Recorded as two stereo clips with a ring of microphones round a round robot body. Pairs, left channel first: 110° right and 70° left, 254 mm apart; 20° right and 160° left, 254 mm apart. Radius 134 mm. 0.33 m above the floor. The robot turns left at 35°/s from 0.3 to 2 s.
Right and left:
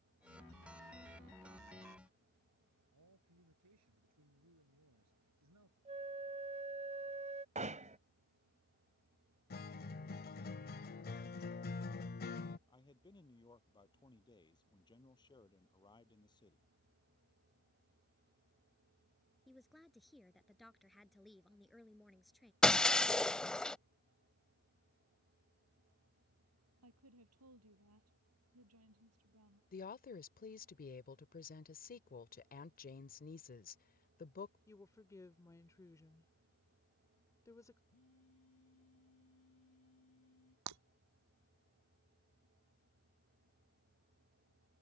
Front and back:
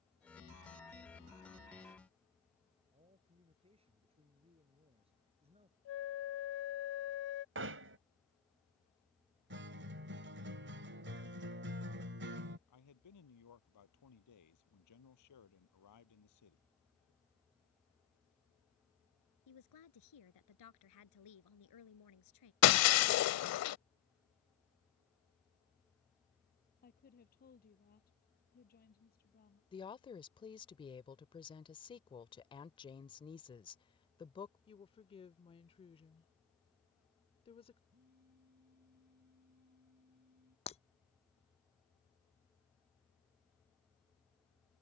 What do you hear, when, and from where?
2.9 s a man speaking: 90° left
5.8 s a flute: straight ahead
7.5 s hammering: 125° left
9.5 s a guitar: 160° right
12.7 s a man speaking: 40° right
19.5 s a woman speaking: 25° right
22.6 s breaking glass: 25° right
26.8 s a woman speaking: 35° left
29.7 s a woman speaking: 85° right
34.7 s a woman speaking: 50° right
37.9 s a phone buzzing: 150° right
40.7 s breaking glass: 45° left